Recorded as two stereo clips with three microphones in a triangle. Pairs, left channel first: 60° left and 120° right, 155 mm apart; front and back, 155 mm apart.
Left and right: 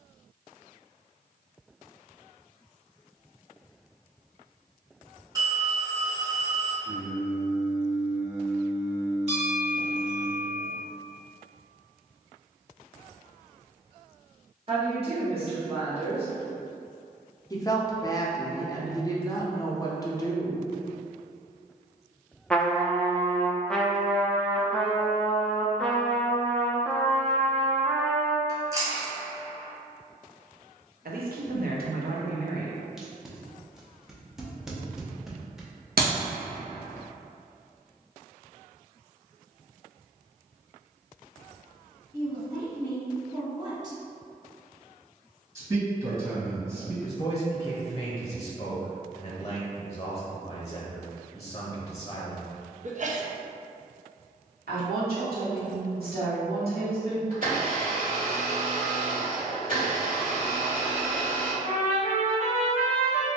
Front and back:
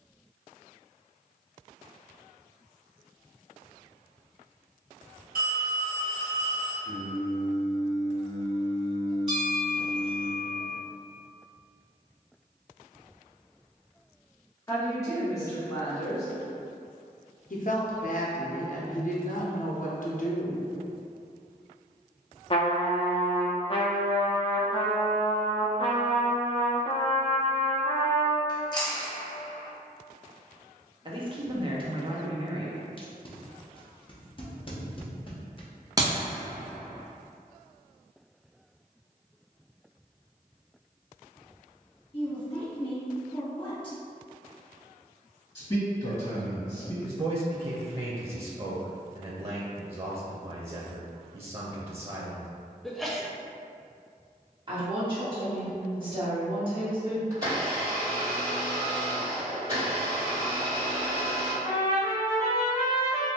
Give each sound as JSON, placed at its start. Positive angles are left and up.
{"t": 5.3, "sound": "a phone ringing", "azimuth_deg": 175, "distance_m": 1.0}
{"t": 6.8, "sound": "singing", "azimuth_deg": -35, "distance_m": 1.1}
{"t": 9.3, "sound": "a bell", "azimuth_deg": -145, "distance_m": 2.0}
{"t": 14.7, "sound": "a woman speaking", "azimuth_deg": -70, "distance_m": 1.3}
{"t": 17.5, "sound": "a woman speaking", "azimuth_deg": -5, "distance_m": 0.6}
{"t": 22.5, "sound": "a trumpet", "azimuth_deg": -25, "distance_m": 0.5}
{"t": 28.5, "sound": "chewing", "azimuth_deg": -55, "distance_m": 0.8}
{"t": 31.1, "sound": "a man speaking", "azimuth_deg": -125, "distance_m": 0.7}
{"t": 33.0, "sound": "tape being pulled", "azimuth_deg": -35, "distance_m": 0.6}
{"t": 36.0, "sound": "a clap", "azimuth_deg": -115, "distance_m": 1.0}
{"t": 42.1, "sound": "a woman speaking", "azimuth_deg": -55, "distance_m": 1.4}
{"t": 45.5, "sound": "a man speaking", "azimuth_deg": -65, "distance_m": 1.7}
{"t": 47.0, "sound": "a man speaking", "azimuth_deg": 125, "distance_m": 0.5}
{"t": 52.8, "sound": "a sneeze", "azimuth_deg": -90, "distance_m": 0.5}
{"t": 54.7, "sound": "a woman speaking", "azimuth_deg": -125, "distance_m": 1.5}
{"t": 57.3, "sound": "a blender", "azimuth_deg": -125, "distance_m": 2.0}
{"t": 61.6, "sound": "a trumpet", "azimuth_deg": -125, "distance_m": 1.9}